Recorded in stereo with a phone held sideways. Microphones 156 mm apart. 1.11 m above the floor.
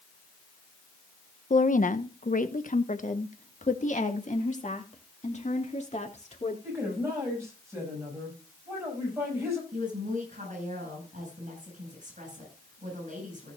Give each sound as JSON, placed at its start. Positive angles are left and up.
{"t": 1.5, "sound": "a woman speaking", "side_deg": 55, "distance_m": 0.8}
{"t": 6.6, "sound": "a woman speaking", "side_deg": -20, "distance_m": 7.0}
{"t": 9.7, "sound": "a woman speaking", "side_deg": -55, "distance_m": 7.0}